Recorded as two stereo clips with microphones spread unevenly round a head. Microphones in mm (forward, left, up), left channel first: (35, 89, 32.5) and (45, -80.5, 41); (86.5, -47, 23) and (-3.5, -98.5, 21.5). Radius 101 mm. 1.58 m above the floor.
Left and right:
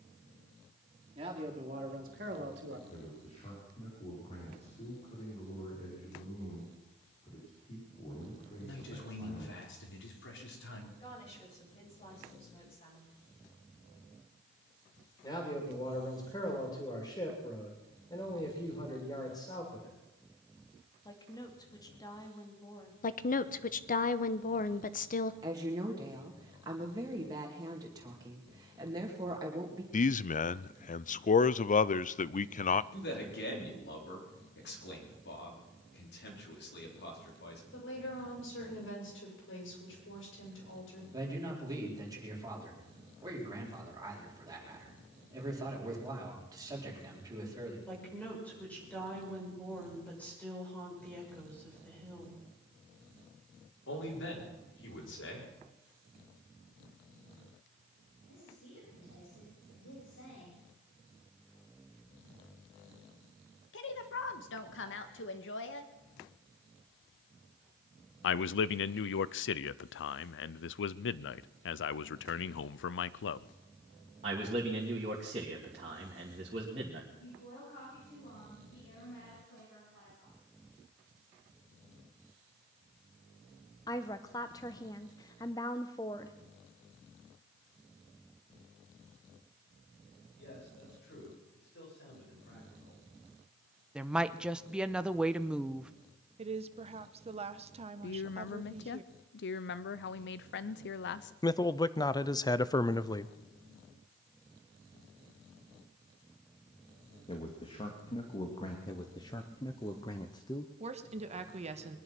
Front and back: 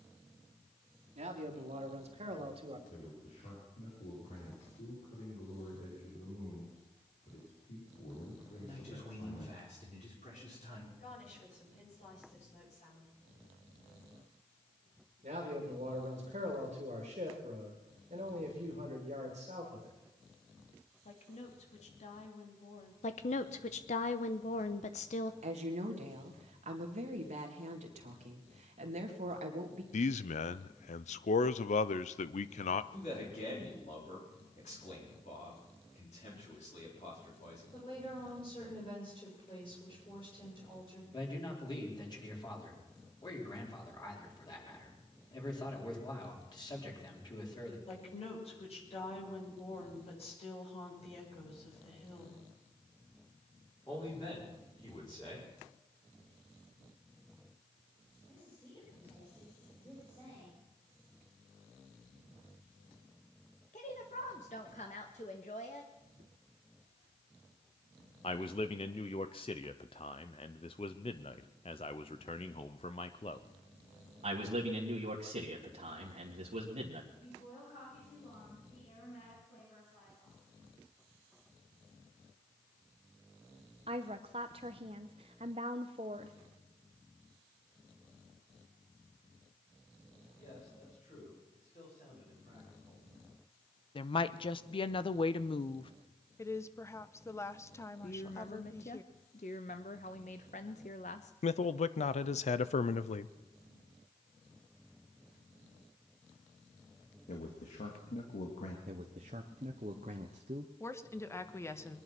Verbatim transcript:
Now the open water runs parallel to our... So the sharp metal granite still cutting the lower edge of the moon, but its peak warming... The night is waning fast, and it is precious time. Garnish with some thin slices of smoked salmon. Now the open water runs parallel to our ship road, and only a few hundred yards south of it. Like notes which die when born. Like notes which die when born, but still... As you know, Dale, I'm a very bad hand at talking, and therefore I won't be... These men, and scores of others that we cannot... Do that again, you lumper, exclaimed Bob, contemptuously apostrophizing. But later on, certain events took place which forced him to alter... But I do not believe that your father, or your grandfather either for that matter, ever thought it worthwhile to subject them to a further... Like notes which die when born, but still haunt the echoes of the hill. Only then, he would say. This is beautiful, Tessie. Good saying. Kenny the frogs don't come out to enjoy it. I was living in New York City at the time, and this was midnight as I was returning home from my club. I was living in New York City at the time, and this was midnight. You boil coffee too long, the aromatic flavor flies off. Ivra clapped her hands and bounded forward. Yes, that's true. It still sounded impractical. There might just be another way to move. It is perhaps the last time I shall ever be here. Do you remember how we made friends here last? Smith Oldwick nodded his head affirmatively. There was the sharp knuckle of granite. There was the sharp knuckle of granite still forced into acquiescence.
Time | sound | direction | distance
1.1 | a man speaking | 150° right | 3 m
2.9 | a man speaking | 40° left | 5.5 m
8.6 | a man speaking | 85° left | 4 m
11.0 | a woman speaking | 40° left | 9 m
15.2 | a man speaking | 165° left | 2.5 m
21.1 | a woman speaking | 25° left | 3 m
23.0 | a woman speaking | 55° left | 0.8 m
25.4 | a woman speaking | 160° right | 2.5 m
29.9 | a man speaking | 45° left | 0.5 m
32.9 | a man speaking | 75° left | 4 m
37.7 | a woman speaking | 95° left | 8 m
41.1 | a man speaking | 20° right | 5 m
47.9 | a woman speaking | 10° left | 6 m
53.9 | a man speaking | 100° left | 4.5 m
58.3 | a woman speaking | 105° left | 6 m
63.7 | a woman speaking | 85° left | 1.5 m
68.2 | a man speaking | 90° left | 0.5 m
74.2 | a man speaking | 150° right | 2 m
77.1 | a woman speaking | 65° left | 9 m
83.9 | a woman speaking | 165° left | 0.7 m
90.4 | a man speaking | 70° left | 8 m
94.0 | a woman speaking | 5° right | 0.8 m
96.4 | a woman speaking | 35° right | 0.9 m
98.0 | a woman speaking | 75° left | 0.6 m
101.4 | a man speaking | 25° left | 0.6 m
107.3 | a man speaking | 35° left | 1.8 m
108.9 | a man speaking | 165° left | 0.7 m
110.8 | a woman speaking | 35° right | 1.4 m